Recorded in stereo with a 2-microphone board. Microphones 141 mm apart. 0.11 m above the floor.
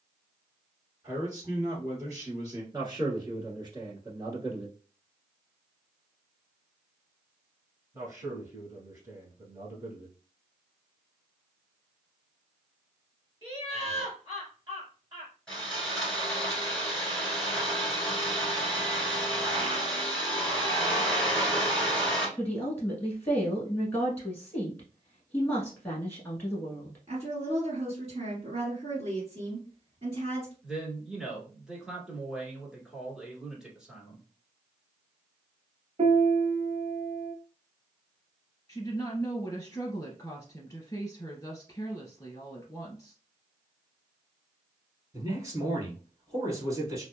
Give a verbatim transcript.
Pirates knew not whether she was a Now surely he would understand, but not a bit of it. Now surely he would understand, but not a bit of it. Should he ultimately fail in regard to his seat, he must vanish out of the world. After a little, their host returned, but rather hurriedly, it seemed, and Tad's... Then, you know, they clamped him away in what they called a lunatic asylum. She did not know what a struggle it cost him to face her thus carelessly all at once. The next morning, Horace was at the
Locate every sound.
1.0 s a man speaking: 25° right (ahead or behind), 1.8 m
2.7 s a man speaking: 30° right (ahead or behind), 1.2 m
7.9 s a man speaking: 25° right (ahead or behind), 1.2 m
13.4 s laughter: 25° right (ahead or behind), 1.6 m
15.5 s sawing: 5° left (ahead or behind), 1.7 m
22.4 s a woman speaking: 15° left (ahead or behind), 1.1 m
27.1 s a woman speaking: 40° right (ahead or behind), 1.9 m
30.6 s a man speaking: 5° right (ahead or behind), 1.3 m
36.0 s a piano: 55° right (ahead or behind), 1.1 m
38.7 s a woman speaking: 20° left (ahead or behind), 1.8 m
45.1 s a man speaking: 25° right (ahead or behind), 1.8 m